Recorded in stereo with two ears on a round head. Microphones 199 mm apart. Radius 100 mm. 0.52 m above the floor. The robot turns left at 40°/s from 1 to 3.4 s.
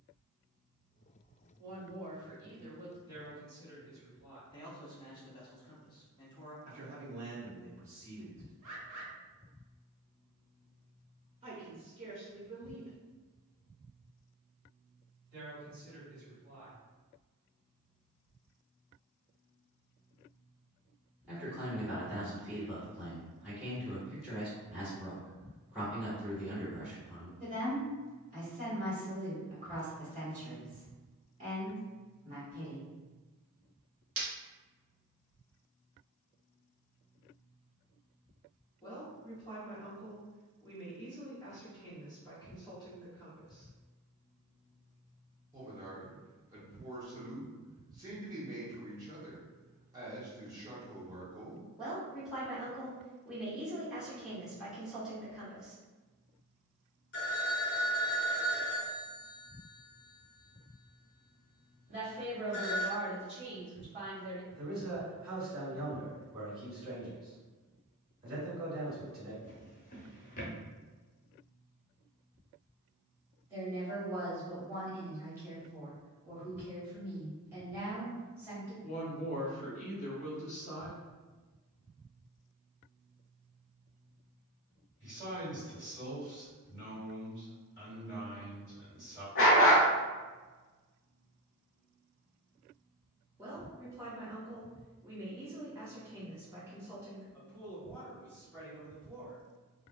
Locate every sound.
1.6 s a woman speaking: 105° right, 1.5 m; by 3.0 s 160° right, 1.5 m
3.1 s a man speaking: 25° right (ahead or behind), 2.0 m; by 4.4 s 15° right (ahead or behind), 2.0 m
4.5 s a man speaking: 20° left (ahead or behind), 0.6 m
6.7 s a man speaking: 30° right (ahead or behind), 0.7 m
8.6 s a bird: 70° right (ahead or behind), 0.9 m
11.4 s a woman speaking: 25° right (ahead or behind), 0.7 m
15.3 s a man speaking: 45° right (ahead or behind), 1.7 m
21.3 s a man speaking: 5° right (ahead or behind), 1.9 m
27.4 s a woman speaking: 35° right (ahead or behind), 1.3 m
34.2 s breaking glass: 40° right (ahead or behind), 1.2 m
38.8 s a woman speaking: 20° left (ahead or behind), 1.1 m
45.5 s a man speaking: 15° right (ahead or behind), 0.9 m
51.8 s a woman speaking: 5° right (ahead or behind), 0.9 m
57.1 s a phone ringing: 45° left (ahead or behind), 0.7 m
61.9 s a woman speaking: 30° right (ahead or behind), 1.3 m
64.5 s a man speaking: 25° right (ahead or behind), 1.9 m
69.4 s a drawer: 35° left (ahead or behind), 0.6 m
73.5 s a woman speaking: 10° right (ahead or behind), 1.2 m
78.8 s a woman speaking: 30° left (ahead or behind), 0.7 m
85.0 s a man speaking: 15° right (ahead or behind), 1.9 m
89.3 s a dog barking: 55° left (ahead or behind), 0.9 m
93.4 s a woman speaking: 10° right (ahead or behind), 0.8 m
97.3 s a man speaking: 10° left (ahead or behind), 1.2 m